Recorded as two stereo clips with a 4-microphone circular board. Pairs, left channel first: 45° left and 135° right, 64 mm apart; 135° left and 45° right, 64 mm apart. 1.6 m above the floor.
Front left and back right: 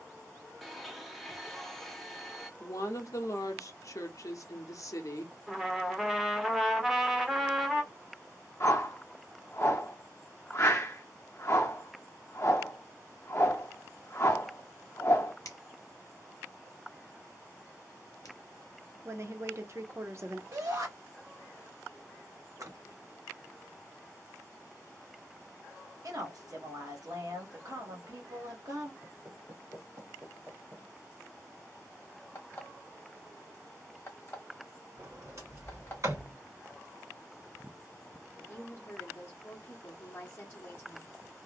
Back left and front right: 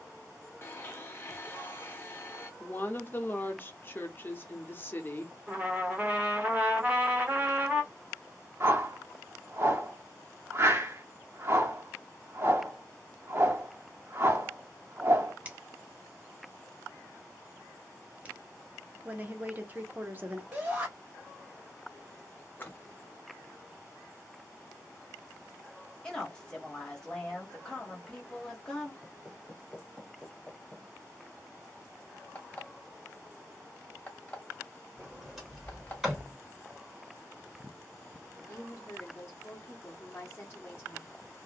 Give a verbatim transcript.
One of the large churches in the city when they had waited three quarters of an in all civilized lands, the common people have come. You had heard of those poor people whom I sent away to me.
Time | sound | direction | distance
0.6 | a blender | 135° left | 0.7 m
2.6 | a woman speaking | 75° left | 0.8 m
5.5 | a trumpet | 60° right | 1.0 m
8.6 | a whoosh | straight ahead | 0.7 m
15.4 | a finger snap | 20° left | 0.8 m
19.1 | a woman speaking | 100° right | 0.7 m
20.5 | a shout | 120° right | 1.2 m
22.6 | a splash | 165° right | 0.8 m
26.0 | a woman speaking | 150° right | 1.5 m
29.0 | footsteps | 125° right | 1.9 m
32.4 | an alarm clock | 80° left | 1.3 m
35.0 | a sliding door | 130° right | 1.7 m
38.4 | a woman speaking | 80° left | 0.8 m